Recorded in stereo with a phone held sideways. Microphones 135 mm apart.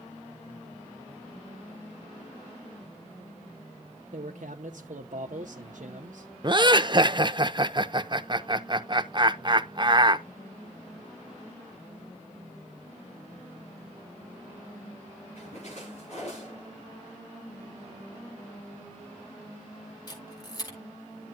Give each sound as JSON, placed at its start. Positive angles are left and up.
{"t": 4.1, "sound": "a man speaking", "side_deg": -70, "distance_m": 0.7}
{"t": 6.4, "sound": "laughter", "side_deg": -35, "distance_m": 0.8}
{"t": 15.4, "sound": "a splash", "side_deg": 60, "distance_m": 5.0}
{"t": 20.1, "sound": "a camera shutter", "side_deg": 30, "distance_m": 4.5}